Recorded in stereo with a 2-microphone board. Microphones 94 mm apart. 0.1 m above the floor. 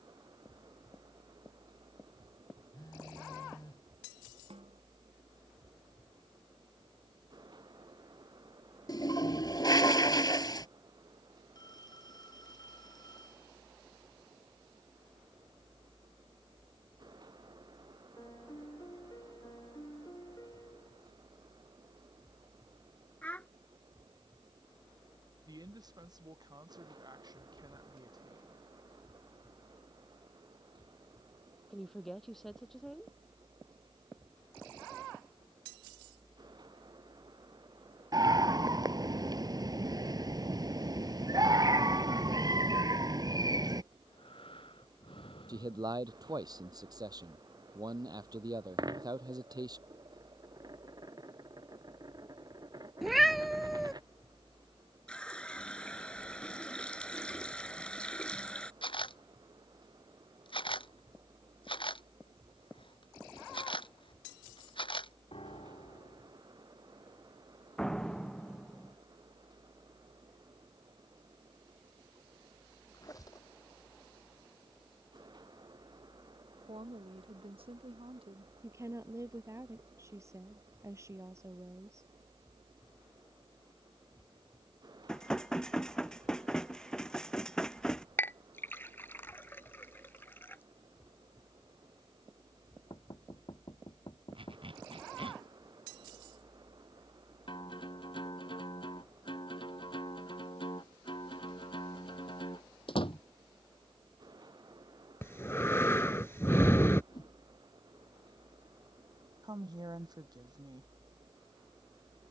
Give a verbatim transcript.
The indispensable concerted action cannot be attained. Can you forget you said such a thing? She had lied twice in succession, one after the other, without hesitation. Formerly it had been simply haunted. You cannot live without it, she said, as she also rose. Come here and forgive me.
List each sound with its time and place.
2.7 s a phone buzzing: 40° left (ahead or behind)
4.5 s a snare drum: 85° right
8.9 s a toilet flushing: 45° left (ahead or behind)
11.6 s a phone ringing: 45° left (ahead or behind)
18.2 s a piano: 45° left (ahead or behind)
23.2 s a child speaking: 15° left (ahead or behind)
25.4 s a man speaking: 45° right (ahead or behind)
31.7 s a woman speaking: centre (ahead or behind)
38.1 s a scream: 45° right (ahead or behind)
43.9 s breathing: 70° left (ahead or behind)
45.5 s a man speaking: 45° right (ahead or behind)
48.8 s a dropped coin: 45° right (ahead or behind)
53.0 s a cat meowing: centre (ahead or behind)
55.1 s a running tap: 10° left (ahead or behind)
58.8 s a camera shutter: 65° left (ahead or behind)
65.3 s a piano: 80° left
67.8 s a door slam: 5° left (ahead or behind)
72.9 s a squeak: 40° left (ahead or behind)
76.7 s a woman speaking: 75° right (ahead or behind)
78.6 s a woman speaking: 30° right (ahead or behind)
85.1 s dishes clattering: 10° left (ahead or behind)
88.2 s a clink: 25° left (ahead or behind)
92.9 s knocking: 55° left (ahead or behind)
94.3 s a zipper: 70° right (ahead or behind)
97.5 s a guitar: 60° left (ahead or behind)
102.9 s a door slam: 65° left (ahead or behind)
105.2 s breathing: 25° left (ahead or behind)
107.1 s a whoosh: 55° left (ahead or behind)
109.4 s a woman speaking: 45° right (ahead or behind)